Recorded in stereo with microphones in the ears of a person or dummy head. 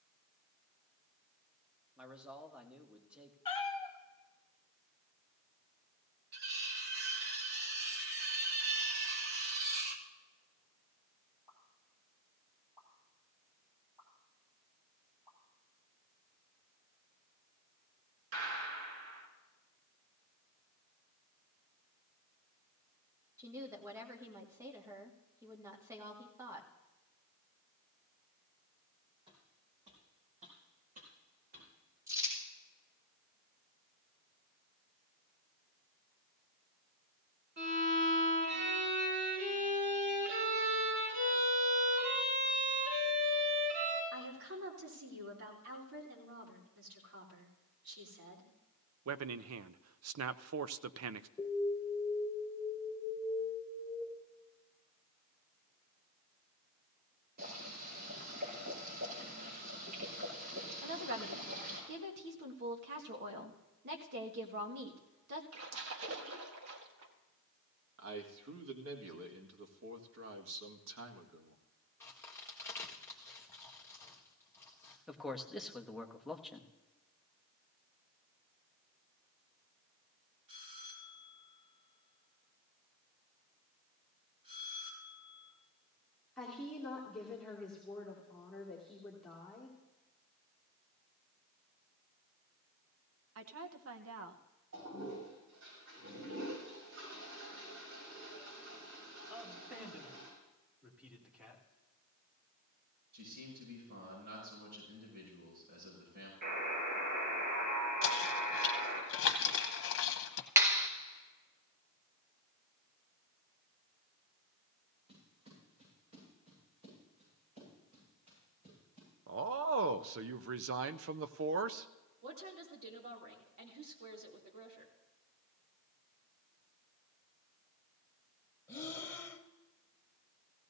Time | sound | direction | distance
2.0 | a man speaking | 5° right (ahead or behind) | 1.5 m
3.5 | a cat meowing | 25° left (ahead or behind) | 2 m
6.3 | cutlery clinking | 45° right (ahead or behind) | 0.9 m
11.5 | a pop | 5° right (ahead or behind) | 5 m
18.3 | a gunshot | 80° right | 2.5 m
23.4 | a woman speaking | 15° right (ahead or behind) | 1.7 m
29.3 | footsteps | 30° right (ahead or behind) | 3.5 m
32.1 | crumpling | 15° right (ahead or behind) | 4 m
37.6 | a violin | 50° right (ahead or behind) | 5 m
44.1 | a woman speaking | 75° right (ahead or behind) | 3.5 m
49.0 | a man speaking | 80° right | 0.5 m
51.4 | an alarm | 10° left (ahead or behind) | 4.5 m
57.4 | boiling | 50° right (ahead or behind) | 4.5 m
60.8 | a woman speaking | 55° right (ahead or behind) | 1.7 m
65.5 | a splash | 85° right | 1.5 m
68.0 | a man speaking | 80° right | 1.8 m
72.0 | a crack | 15° left (ahead or behind) | 1.6 m
75.1 | a man speaking | centre (ahead or behind) | 1.2 m
80.5 | a bell | 35° right (ahead or behind) | 3.5 m
86.4 | a woman speaking | 5° left (ahead or behind) | 2.5 m
93.3 | a woman speaking | 75° right (ahead or behind) | 1.0 m
94.7 | a toilet flushing | 75° right (ahead or behind) | 7.5 m
99.3 | a man speaking | 5° right (ahead or behind) | 2.5 m
103.1 | a man speaking | 60° right (ahead or behind) | 6 m
106.4 | a buzzer | 55° right (ahead or behind) | 8 m
108.0 | knocking | 70° left (ahead or behind) | 1.0 m
110.6 | a clap | 15° right (ahead or behind) | 1.2 m
115.1 | footsteps | 30° right (ahead or behind) | 8.5 m
119.3 | a man speaking | 65° right (ahead or behind) | 0.5 m
122.2 | a woman speaking | 45° right (ahead or behind) | 3 m
128.7 | breathing | 15° left (ahead or behind) | 1.1 m